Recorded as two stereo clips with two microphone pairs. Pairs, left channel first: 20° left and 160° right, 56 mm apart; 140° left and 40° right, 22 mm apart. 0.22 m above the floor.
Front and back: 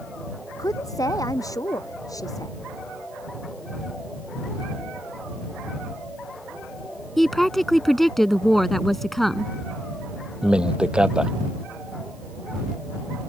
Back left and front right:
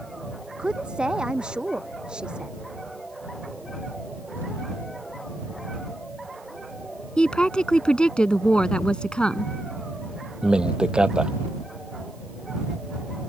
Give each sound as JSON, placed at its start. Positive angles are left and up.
{"t": 0.6, "sound": "a woman speaking", "azimuth_deg": 5}
{"t": 7.2, "sound": "a woman speaking", "azimuth_deg": 105}
{"t": 10.4, "sound": "a man speaking", "azimuth_deg": -85}